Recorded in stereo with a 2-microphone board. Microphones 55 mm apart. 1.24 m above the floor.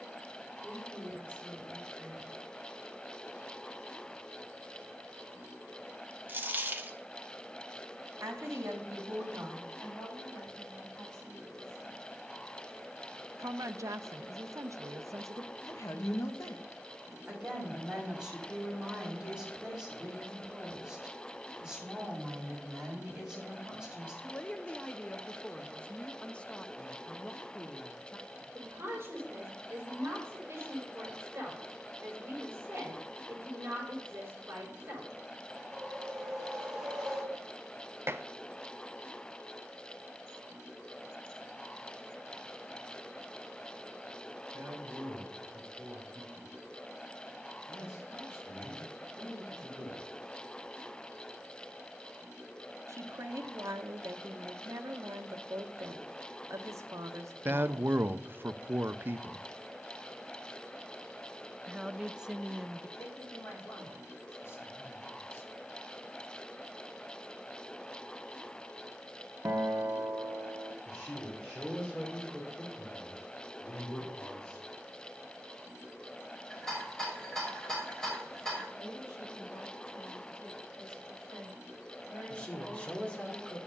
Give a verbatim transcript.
As a young reporter, environment management is absolutely essential. Comrade Jackson is essentially essential to what the hell do you know then? Again, men of superior mind is basically composed. The small-minded man is an accustomed. William, the idea of the forum was new and startling and not clearly attractive. The consciousness is not sufficient for itself. As we have said, it cannot exist by itself. Third world for poor people. Nice house, Reed. When are you to go? He prayed wildly that he might never learn the full depth of his father's Third fall. world for poor people. How did Simeon get? It would be my father, since no one else. If she would show us how to cook the clams, we would pass. Maybe she can walk to town to take a place with her friend. If she would show us how to cook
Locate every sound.
0.6 s a woman speaking: 30° right (ahead or behind), 5 m
6.3 s a dropped coin: 35° right (ahead or behind), 1.0 m
8.2 s a woman speaking: 60° right (ahead or behind), 3 m
9.8 s a woman speaking: 15° left (ahead or behind), 7 m
13.4 s a woman speaking: 70° right (ahead or behind), 0.7 m
15.7 s a woman speaking: 75° left (ahead or behind), 1.6 m
17.3 s a woman speaking: 15° right (ahead or behind), 5.5 m
24.2 s a woman speaking: 20° left (ahead or behind), 0.9 m
28.6 s a woman speaking: 45° right (ahead or behind), 4.5 m
35.5 s a whoosh: 15° right (ahead or behind), 2 m
38.1 s dishes clattering: 50° right (ahead or behind), 0.6 m
44.5 s a man speaking: 45° right (ahead or behind), 4 m
47.7 s a man speaking: 45° left (ahead or behind), 9 m
52.9 s a woman speaking: 65° right (ahead or behind), 1.2 m
57.5 s a man speaking: 40° right (ahead or behind), 0.5 m
61.7 s a woman speaking: 15° right (ahead or behind), 0.5 m
63.0 s a man speaking: 50° left (ahead or behind), 4 m
69.5 s a guitar: 60° right (ahead or behind), 1.2 m
70.8 s a man speaking: 15° left (ahead or behind), 3.5 m
76.5 s a rattle: 10° left (ahead or behind), 6.5 m
78.8 s a woman speaking: 30° left (ahead or behind), 8.5 m
82.3 s a man speaking: 20° left (ahead or behind), 3 m